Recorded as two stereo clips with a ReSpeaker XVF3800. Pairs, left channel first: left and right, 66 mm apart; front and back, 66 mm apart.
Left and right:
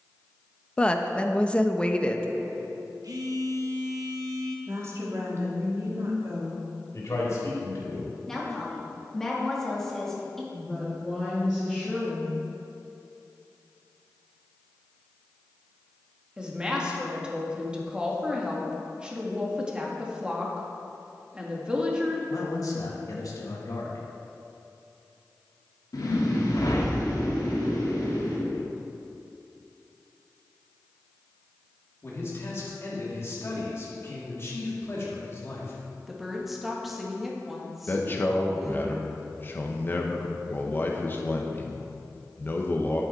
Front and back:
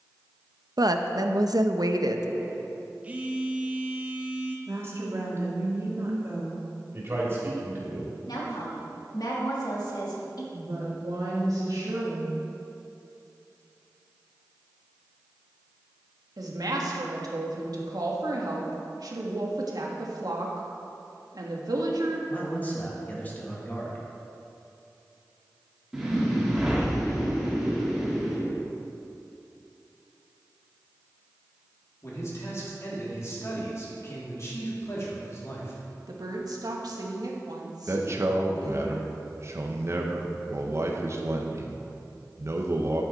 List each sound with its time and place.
0.8 s a woman speaking: 165° left, 0.7 m
3.0 s a phone buzzing: 110° right, 1.2 m
4.7 s a woman speaking: 135° right, 2.5 m
6.9 s a man speaking: 130° left, 3 m
8.3 s a woman speaking: 5° left, 2.5 m
10.5 s a woman speaking: 170° right, 2.5 m
16.4 s a woman speaking: 165° right, 1.8 m
22.3 s a man speaking: 65° left, 1.8 m
25.9 s a whoosh: 95° left, 2.5 m
32.0 s a man speaking: 40° left, 3 m
36.1 s a woman speaking: 175° right, 1.7 m
37.9 s a man speaking: 145° left, 1.2 m